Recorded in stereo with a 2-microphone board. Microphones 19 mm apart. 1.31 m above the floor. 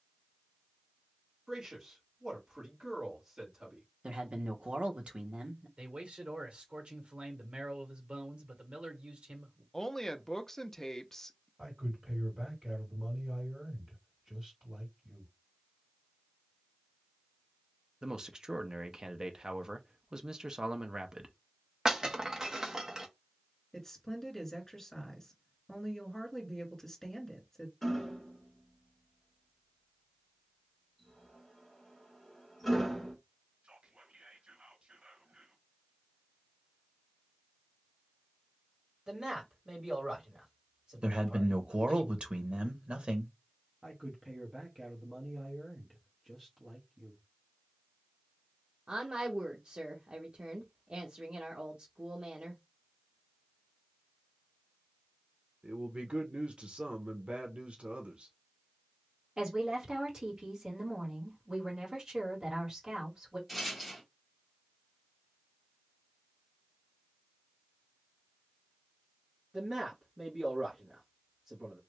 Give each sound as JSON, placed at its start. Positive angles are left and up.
{"t": 1.5, "sound": "a man speaking", "side_deg": -20, "distance_m": 1.9}
{"t": 4.0, "sound": "a man speaking", "side_deg": -75, "distance_m": 0.9}
{"t": 5.8, "sound": "a man speaking", "side_deg": -70, "distance_m": 1.3}
{"t": 9.7, "sound": "a woman speaking", "side_deg": 25, "distance_m": 0.6}
{"t": 11.6, "sound": "a man speaking", "side_deg": -35, "distance_m": 2.0}
{"t": 18.0, "sound": "a man speaking", "side_deg": -35, "distance_m": 0.6}
{"t": 21.9, "sound": "breaking glass", "side_deg": -30, "distance_m": 0.8}
{"t": 23.7, "sound": "a woman speaking", "side_deg": 20, "distance_m": 2.0}
{"t": 27.8, "sound": "hammering", "side_deg": 5, "distance_m": 1.4}
{"t": 33.6, "sound": "whispering", "side_deg": -65, "distance_m": 0.9}
{"t": 39.1, "sound": "a man speaking", "side_deg": -35, "distance_m": 2.0}
{"t": 41.0, "sound": "a man speaking", "side_deg": -70, "distance_m": 0.8}
{"t": 43.8, "sound": "a man speaking", "side_deg": -10, "distance_m": 0.9}
{"t": 48.9, "sound": "a woman speaking", "side_deg": -60, "distance_m": 0.9}
{"t": 55.6, "sound": "a man speaking", "side_deg": -75, "distance_m": 0.7}
{"t": 59.4, "sound": "a woman speaking", "side_deg": -35, "distance_m": 1.9}
{"t": 63.5, "sound": "a rattle", "side_deg": 0, "distance_m": 1.4}
{"t": 69.5, "sound": "a man speaking", "side_deg": -25, "distance_m": 1.4}